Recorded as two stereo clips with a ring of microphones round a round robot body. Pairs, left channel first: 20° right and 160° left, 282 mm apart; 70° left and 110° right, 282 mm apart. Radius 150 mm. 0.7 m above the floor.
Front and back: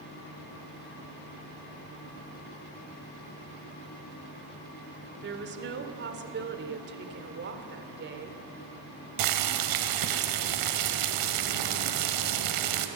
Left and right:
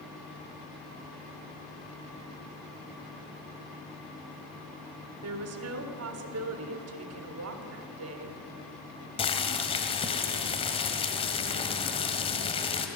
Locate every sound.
5.2 s a woman speaking: 150° right, 2 m
9.2 s boiling: 140° left, 1.6 m